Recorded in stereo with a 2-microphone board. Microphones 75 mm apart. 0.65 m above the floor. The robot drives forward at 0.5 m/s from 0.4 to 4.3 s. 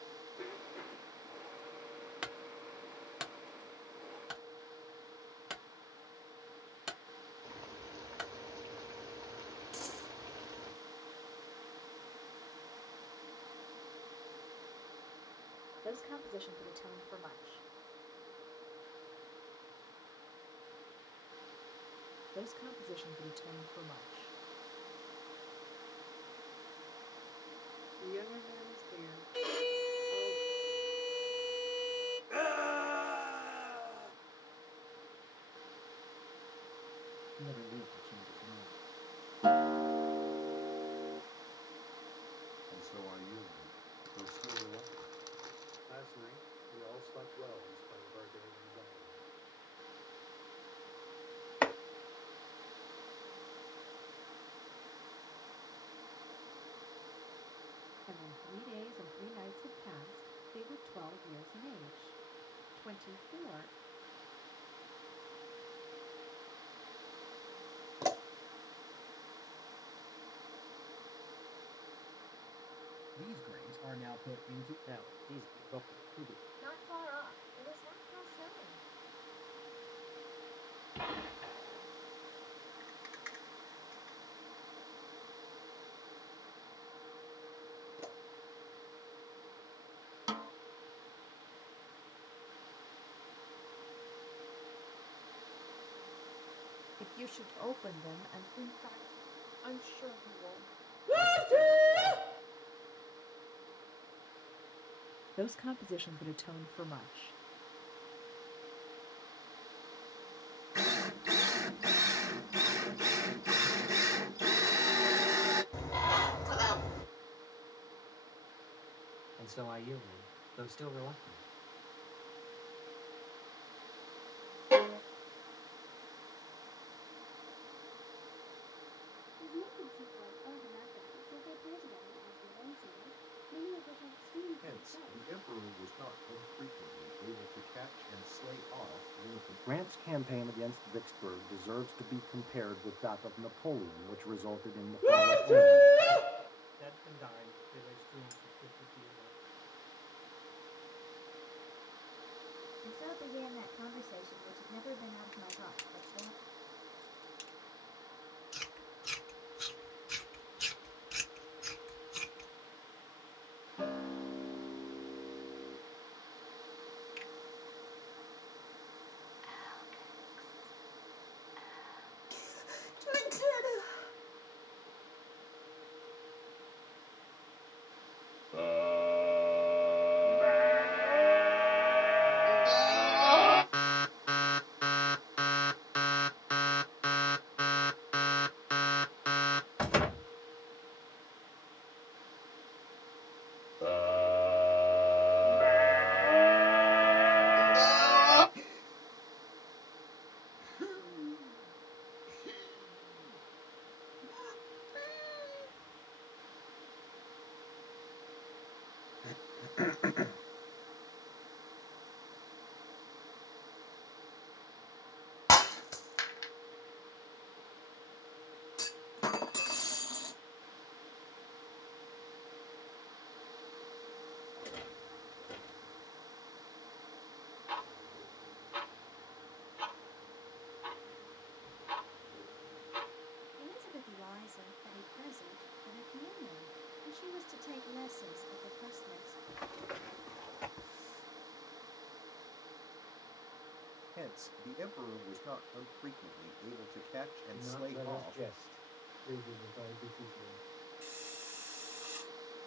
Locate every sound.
0.4 s a cough: 5° left (ahead or behind), 2.5 m
2.2 s a clunk: 15° right (ahead or behind), 0.7 m; by 8.3 s 5° right (ahead or behind), 1.7 m
7.4 s boiling: 50° right (ahead or behind), 1.2 m
9.7 s a dropped coin: centre (ahead or behind), 2 m
15.8 s a woman speaking: 15° right (ahead or behind), 2 m
22.4 s a woman speaking: centre (ahead or behind), 0.8 m
28.0 s a woman speaking: 5° right (ahead or behind), 2.5 m
29.3 s a violin: centre (ahead or behind), 1.8 m
32.3 s a shout: 20° right (ahead or behind), 1.7 m
37.4 s a man speaking: centre (ahead or behind), 1.0 m
39.4 s a guitar: 70° right (ahead or behind), 0.9 m
42.7 s a man speaking: 40° left (ahead or behind), 0.9 m
44.0 s crumpling: 65° right (ahead or behind), 1.0 m
45.9 s a man speaking: 15° left (ahead or behind), 2 m
51.6 s chopping: 20° left (ahead or behind), 0.5 m
58.1 s a woman speaking: 15° right (ahead or behind), 0.7 m
68.0 s a pop: 50° right (ahead or behind), 1.4 m
73.2 s a man speaking: 20° right (ahead or behind), 0.6 m
74.9 s a man speaking: 25° right (ahead or behind), 0.5 m
76.6 s a woman speaking: 10° right (ahead or behind), 2.5 m
81.0 s a gunshot: 35° right (ahead or behind), 1.6 m
82.8 s a rattle: 20° right (ahead or behind), 2 m
88.0 s a pop: 30° right (ahead or behind), 1.8 m
90.3 s a snare drum: 55° right (ahead or behind), 0.5 m
97.0 s a woman speaking: 5° left (ahead or behind), 0.5 m
98.6 s a woman speaking: 30° left (ahead or behind), 1.7 m
101.1 s a scream: 25° right (ahead or behind), 0.5 m
105.4 s a woman speaking: 20° left (ahead or behind), 0.6 m
110.8 s a drill: 40° right (ahead or behind), 0.6 m
115.7 s a bird: 50° left (ahead or behind), 1.3 m
119.4 s a man speaking: 10° left (ahead or behind), 1.8 m
124.7 s a violin: 35° right (ahead or behind), 0.6 m
129.4 s a woman speaking: 25° left (ahead or behind), 1.4 m
134.6 s a man speaking: 35° right (ahead or behind), 1.5 m
139.7 s a man speaking: 25° right (ahead or behind), 0.8 m
145.0 s a scream: 30° left (ahead or behind), 0.6 m
146.8 s a man speaking: 25° right (ahead or behind), 1.0 m
148.3 s cutlery clinking: 60° right (ahead or behind), 1.1 m
152.8 s a woman speaking: 55° left (ahead or behind), 1.3 m
155.3 s a crack: 30° left (ahead or behind), 1.5 m
158.5 s chewing: 5° right (ahead or behind), 2.5 m
163.8 s a guitar: 30° left (ahead or behind), 1.3 m
167.2 s a finger snap: 5° left (ahead or behind), 2 m
169.4 s whispering: 5° left (ahead or behind), 1.1 m
172.3 s a sneeze: 45° left (ahead or behind), 1.0 m
178.5 s a scream: 10° right (ahead or behind), 1.8 m
183.7 s an alarm: 20° left (ahead or behind), 1.0 m
189.8 s a door slam: 15° left (ahead or behind), 1.9 m
193.8 s a scream: 40° left (ahead or behind), 1.5 m
198.6 s a gasp: 10° right (ahead or behind), 1.4 m
204.6 s a cat meowing: 70° left (ahead or behind), 0.7 m
209.2 s throat clearing: 65° left (ahead or behind), 0.5 m
215.5 s breaking glass: 45° left (ahead or behind), 0.7 m
218.8 s a clunk: 55° left (ahead or behind), 0.5 m
224.6 s a rattle: 25° left (ahead or behind), 1.4 m
227.7 s ticking: 20° right (ahead or behind), 1.7 m
233.6 s a woman speaking: 5° right (ahead or behind), 1.3 m
239.5 s running footsteps: centre (ahead or behind), 2.5 m; by 240.7 s 20° left (ahead or behind), 2.5 m
240.8 s a hiss: 35° left (ahead or behind), 1.8 m
244.2 s a man speaking: 40° right (ahead or behind), 0.9 m
247.5 s a man speaking: 20° right (ahead or behind), 2 m
251.0 s a hiss: 30° right (ahead or behind), 0.6 m